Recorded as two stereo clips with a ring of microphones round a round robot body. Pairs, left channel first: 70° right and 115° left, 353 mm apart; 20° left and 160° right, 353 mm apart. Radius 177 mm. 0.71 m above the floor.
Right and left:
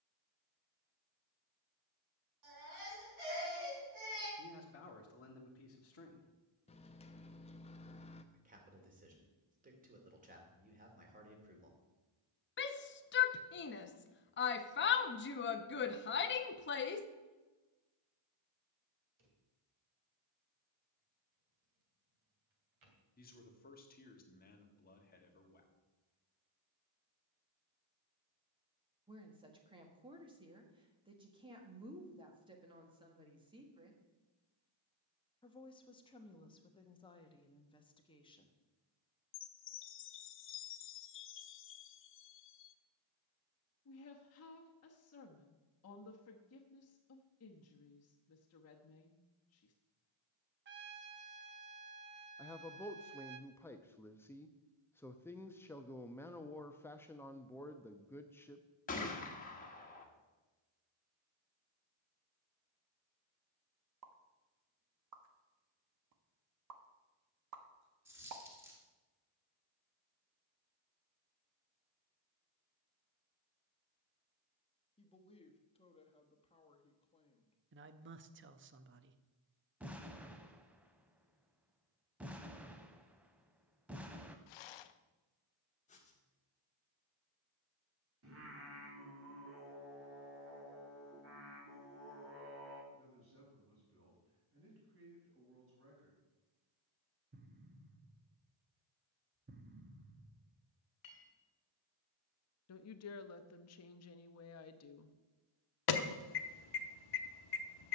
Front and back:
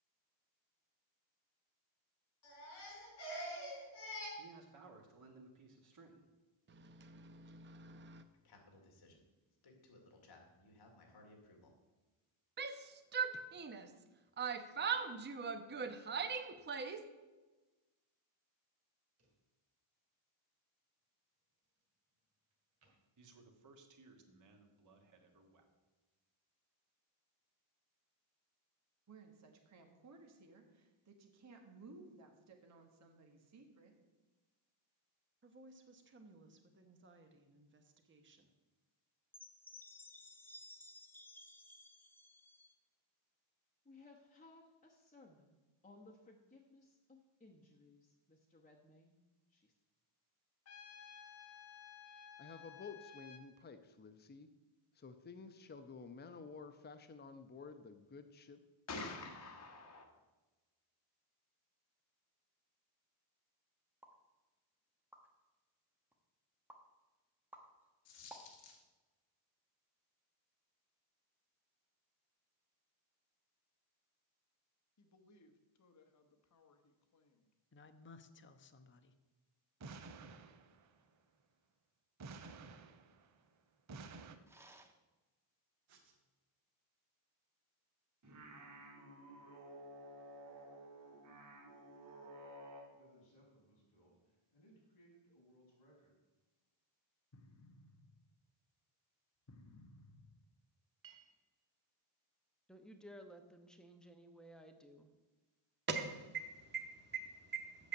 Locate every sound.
2.4 s a baby crying: 75° left, 6 m
4.4 s a man speaking: 120° right, 1.2 m
6.7 s a microwave: 130° right, 0.6 m
8.3 s a man speaking: 45° left, 2 m
12.6 s a shout: 110° right, 0.7 m
19.2 s a drawer: 150° left, 2.5 m
23.2 s a man speaking: 130° right, 1.5 m
29.1 s a woman speaking: 175° right, 1.4 m
35.4 s a woman speaking: 135° right, 1.1 m
39.3 s a chime: 60° right, 0.6 m
43.9 s a woman speaking: 40° right, 1.0 m
50.6 s a trumpet: 60° left, 1.1 m
52.4 s a man speaking: 10° left, 0.5 m
58.9 s a gunshot: 5° right, 1.3 m
64.0 s a pop: 120° left, 1.2 m
68.0 s a dropped coin: 30° left, 1.9 m
75.0 s a woman speaking: straight ahead, 1.1 m
77.7 s a man speaking: 70° left, 0.7 m
79.8 s an explosion: 165° right, 0.6 m
84.5 s a rattle: 75° right, 0.6 m
85.9 s writing: 140° right, 1.8 m
88.2 s singing: 160° left, 2 m
92.9 s a man speaking: 60° left, 5 m
97.3 s an explosion: 55° left, 1.0 m
101.0 s a clink: 100° right, 1.7 m
102.7 s a woman speaking: 65° right, 0.8 m
105.9 s an alarm: 95° right, 0.9 m